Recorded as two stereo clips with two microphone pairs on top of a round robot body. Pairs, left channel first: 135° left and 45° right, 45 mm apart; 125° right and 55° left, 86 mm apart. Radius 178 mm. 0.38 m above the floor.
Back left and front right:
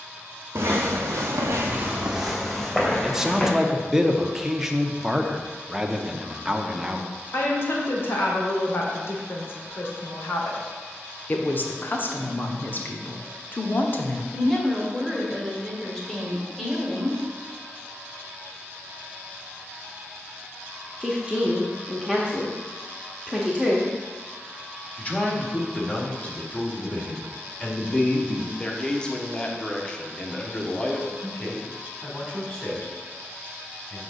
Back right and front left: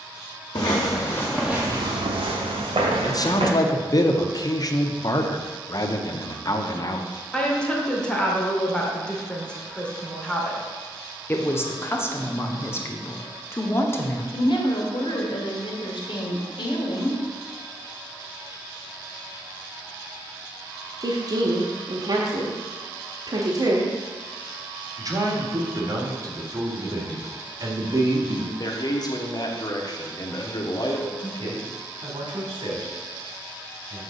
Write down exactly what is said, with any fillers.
It sounds like a bit of occasional barter rather than an out and out. I am tempted to add a little about difference of personal habit. It was the custom among his people to want to marry. We never heard of a difference being feeling. Fifteen and counting. Twenty-two. He tried to put the knife to the throat of the babe, and the baby. Their gaze went in that direction, and under the light of the tea table, I want to have said, and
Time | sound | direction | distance
0.6 | footsteps | 85° right | 1.4 m
3.0 | a man speaking | 120° right | 1.0 m
7.3 | a woman speaking | 155° left | 2 m
11.3 | a woman speaking | 175° left | 1.4 m
14.3 | a woman speaking | 140° right | 2 m
21.0 | a woman speaking | 60° left | 1.3 m
25.0 | a man speaking | 80° left | 1.9 m
28.6 | a man speaking | 155° right | 1.2 m
31.2 | a man speaking | 80° left | 3 m